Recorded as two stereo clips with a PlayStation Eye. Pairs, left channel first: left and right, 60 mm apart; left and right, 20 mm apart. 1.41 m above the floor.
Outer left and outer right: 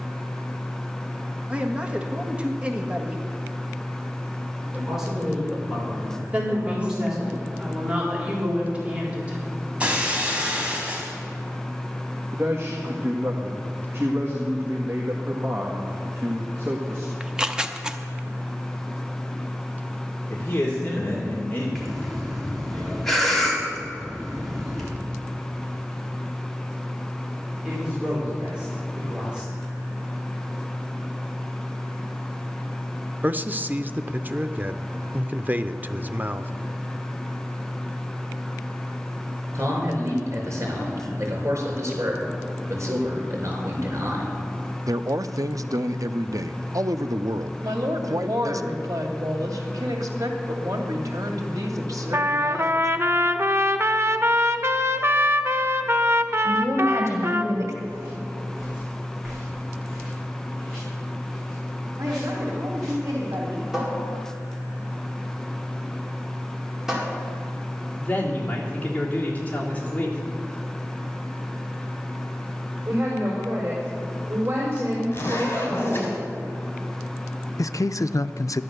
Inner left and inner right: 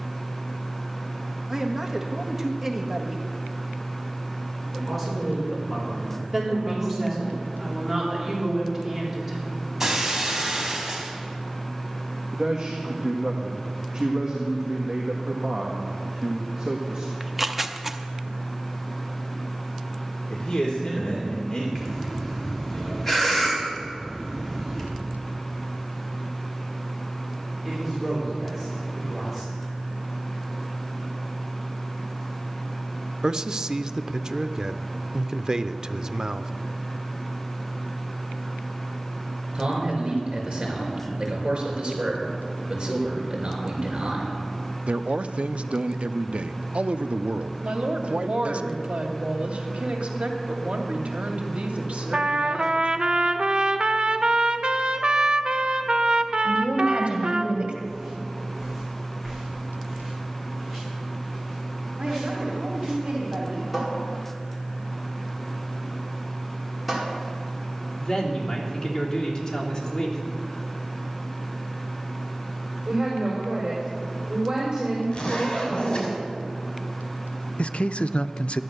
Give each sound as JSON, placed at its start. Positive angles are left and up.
{"t": 1.5, "sound": "a man speaking", "side_deg": -20, "distance_m": 1.5}
{"t": 4.7, "sound": "a man speaking", "side_deg": -10, "distance_m": 6.5}
{"t": 6.3, "sound": "a woman speaking", "side_deg": -20, "distance_m": 4.0}
{"t": 9.8, "sound": "breaking glass", "side_deg": -20, "distance_m": 3.0}
{"t": 12.3, "sound": "a man speaking", "side_deg": -40, "distance_m": 1.7}
{"t": 17.2, "sound": "tearing paper", "side_deg": -10, "distance_m": 0.8}
{"t": 20.3, "sound": "a man speaking", "side_deg": 35, "distance_m": 2.5}
{"t": 21.8, "sound": "breathing", "side_deg": 5, "distance_m": 3.0}
{"t": 27.6, "sound": "a man speaking", "side_deg": -15, "distance_m": 4.0}
{"t": 33.2, "sound": "a man speaking", "side_deg": -30, "distance_m": 0.5}
{"t": 39.5, "sound": "a man speaking", "side_deg": -55, "distance_m": 5.0}
{"t": 44.9, "sound": "a man speaking", "side_deg": -75, "distance_m": 0.7}
{"t": 47.6, "sound": "a woman speaking", "side_deg": -80, "distance_m": 2.5}
{"t": 52.1, "sound": "a trumpet", "side_deg": -45, "distance_m": 0.9}
{"t": 56.4, "sound": "a woman speaking", "side_deg": -60, "distance_m": 2.0}
{"t": 57.8, "sound": "footsteps", "side_deg": -20, "distance_m": 5.5}
{"t": 62.0, "sound": "a man speaking", "side_deg": -65, "distance_m": 3.0}
{"t": 63.7, "sound": "a cupboard door", "side_deg": -5, "distance_m": 4.5}
{"t": 68.0, "sound": "a man speaking", "side_deg": 25, "distance_m": 3.5}
{"t": 72.8, "sound": "a woman speaking", "side_deg": -45, "distance_m": 5.0}
{"t": 75.1, "sound": "a zipper", "side_deg": 40, "distance_m": 3.5}
{"t": 77.6, "sound": "a man speaking", "side_deg": 70, "distance_m": 0.5}